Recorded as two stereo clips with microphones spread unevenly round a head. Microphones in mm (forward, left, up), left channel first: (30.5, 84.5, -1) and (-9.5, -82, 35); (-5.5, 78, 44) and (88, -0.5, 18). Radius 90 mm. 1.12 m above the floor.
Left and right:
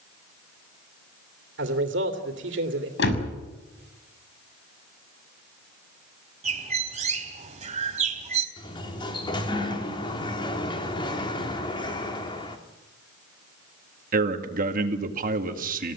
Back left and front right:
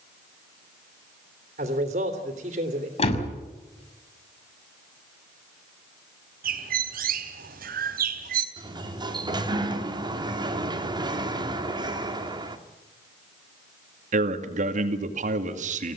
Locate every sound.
1.6 s a man speaking: 85° right, 3 m
3.0 s a door slam: 105° left, 6 m
6.4 s a bird: 55° right, 3.5 m
8.6 s a sliding door: 15° left, 3 m
14.1 s a man speaking: 60° right, 2.5 m